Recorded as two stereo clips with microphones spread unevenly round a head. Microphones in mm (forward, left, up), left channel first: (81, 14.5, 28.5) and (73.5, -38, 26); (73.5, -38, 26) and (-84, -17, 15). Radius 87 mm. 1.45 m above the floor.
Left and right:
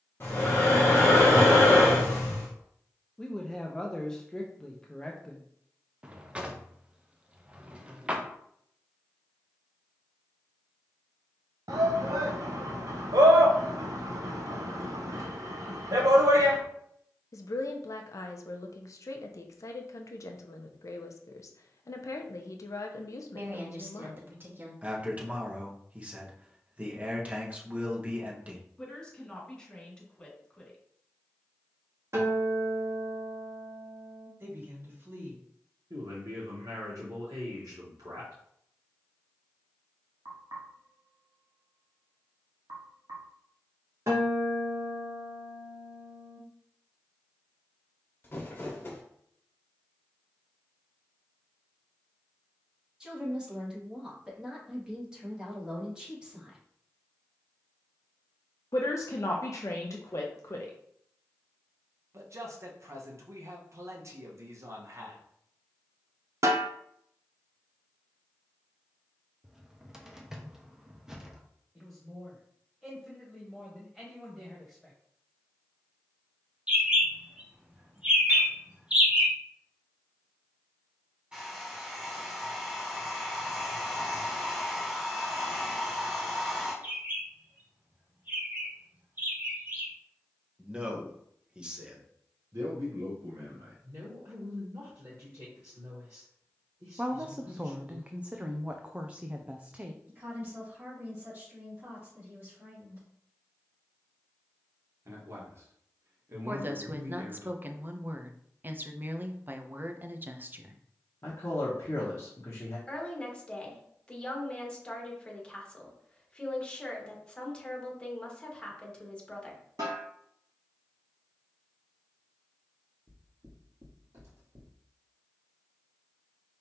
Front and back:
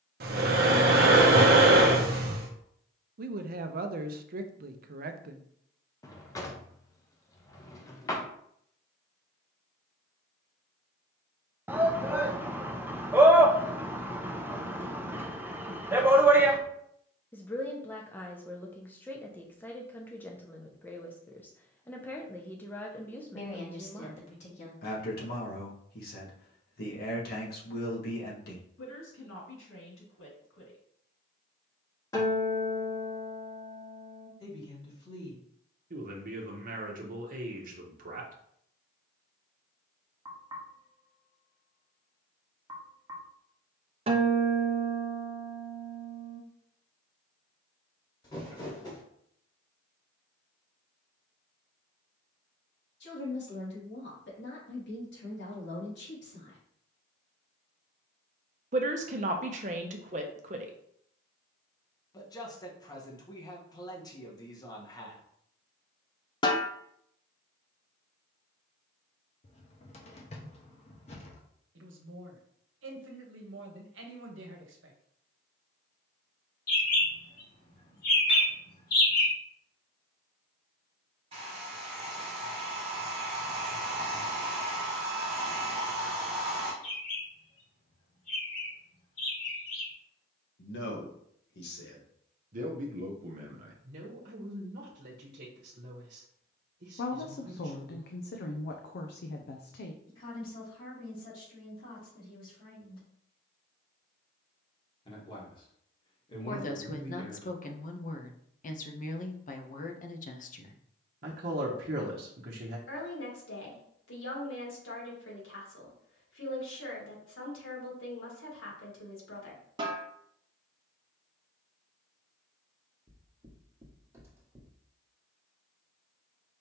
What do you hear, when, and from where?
0.2 s breathing: 145° left, 0.8 m
3.2 s a man speaking: 165° left, 0.5 m
6.0 s a drawer: 50° right, 0.6 m
11.7 s a shout: 110° right, 0.9 m
17.3 s a woman speaking: 70° left, 0.7 m
23.3 s a woman speaking: 55° right, 1.9 m
24.8 s a man speaking: 35° right, 1.6 m
28.8 s a woman speaking: 10° left, 2.5 m
32.1 s a guitar: 75° right, 1.5 m
34.4 s a woman speaking: 55° right, 2.5 m
35.9 s a man speaking: 150° right, 1.1 m
40.2 s knocking: 120° right, 1.4 m
44.1 s a guitar: 140° right, 0.8 m
48.2 s crumpling: 50° left, 1.4 m
53.0 s a woman speaking: 20° right, 2.5 m
58.7 s a woman speaking: 125° left, 0.6 m
62.1 s a man speaking: 75° right, 1.3 m
66.4 s a snare drum: 70° right, 0.7 m
69.4 s a cupboard door: 20° right, 0.9 m
71.8 s a man speaking: 170° left, 1.1 m
76.7 s a bird: 30° right, 1.5 m
78.3 s a chime: 105° right, 1.7 m
81.3 s a hair dryer: 170° right, 1.5 m
86.8 s a bird: 50° right, 2.5 m
90.6 s a man speaking: 25° right, 1.4 m
92.5 s a man speaking: 150° right, 0.9 m
93.8 s a woman speaking: 155° right, 1.3 m
97.0 s a woman speaking: 30° right, 0.5 m
100.1 s a woman speaking: 45° right, 3 m
105.0 s a man speaking: 65° right, 1.8 m
106.5 s a woman speaking: 45° right, 0.8 m
111.2 s a man speaking: 135° left, 0.9 m
112.9 s a woman speaking: 10° left, 1.8 m
119.8 s a snare drum: 125° right, 1.2 m
123.1 s footsteps: 140° right, 1.7 m; by 124.7 s 110° right, 2 m